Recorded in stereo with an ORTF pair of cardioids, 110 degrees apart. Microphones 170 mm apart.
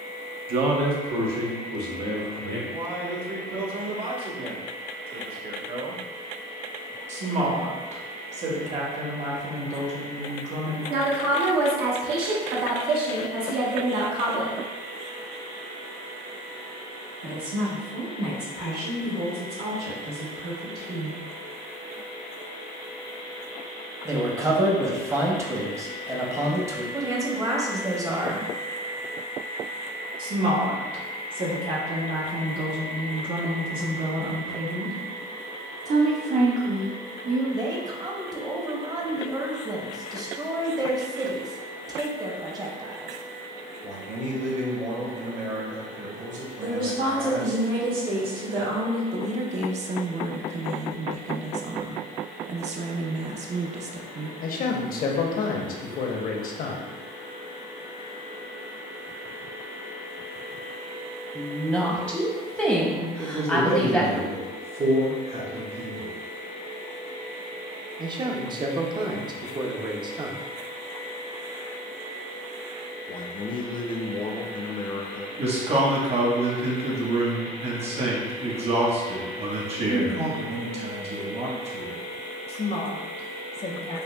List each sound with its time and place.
0.5 s a man speaking: 55° right, 0.6 m; by 2.6 s 65° right, 2 m
2.7 s a man speaking: 65° right, 1.2 m
7.1 s a woman speaking: 45° right, 1.1 m
10.9 s a woman speaking: 70° right, 1.0 m
17.2 s a woman speaking: 70° right, 1.0 m
18.6 s a woman speaking: 65° right, 1.7 m
24.1 s a man speaking: 20° right, 0.8 m
26.9 s a woman speaking: 20° right, 0.8 m
30.2 s a woman speaking: 55° right, 1.9 m
35.9 s a woman speaking: 45° right, 0.7 m
37.5 s a woman speaking: 25° right, 0.8 m
43.8 s a man speaking: 50° right, 1.2 m
46.6 s a woman speaking: 65° right, 1.3 m
49.1 s a woman speaking: 45° right, 0.6 m
54.4 s a man speaking: 60° left, 0.7 m
61.4 s a woman speaking: 5° right, 0.7 m
63.2 s a man speaking: 40° right, 1.3 m
68.0 s a man speaking: 30° right, 0.6 m
73.1 s a man speaking: 30° left, 0.5 m
75.4 s a man speaking: 35° right, 1.1 m
79.8 s a man speaking: 40° right, 1.2 m
82.5 s a woman speaking: 40° left, 0.6 m